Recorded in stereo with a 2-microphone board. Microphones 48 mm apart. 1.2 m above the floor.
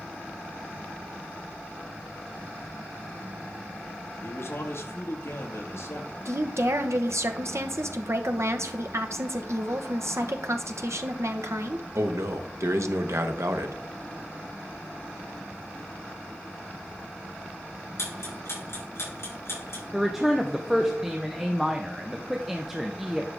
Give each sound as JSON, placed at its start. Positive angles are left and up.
{"t": 4.2, "sound": "a man speaking", "side_deg": 65, "distance_m": 1.8}
{"t": 6.2, "sound": "a woman speaking", "side_deg": -70, "distance_m": 1.0}
{"t": 11.9, "sound": "a man speaking", "side_deg": -85, "distance_m": 1.0}
{"t": 18.0, "sound": "ticking", "side_deg": 65, "distance_m": 6.0}
{"t": 19.9, "sound": "a woman speaking", "side_deg": -5, "distance_m": 0.9}